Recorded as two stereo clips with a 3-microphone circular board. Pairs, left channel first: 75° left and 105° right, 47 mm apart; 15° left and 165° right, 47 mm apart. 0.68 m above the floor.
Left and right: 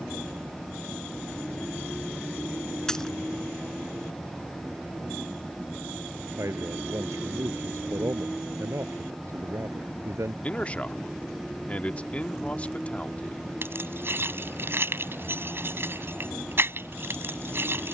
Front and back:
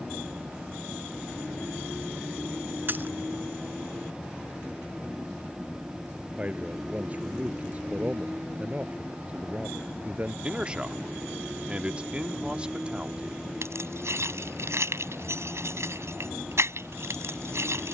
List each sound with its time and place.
2.9 s a dropped coin: 155° left
6.4 s a man speaking: 105° right
10.4 s a man speaking: 135° left
13.6 s keys jangling: 140° right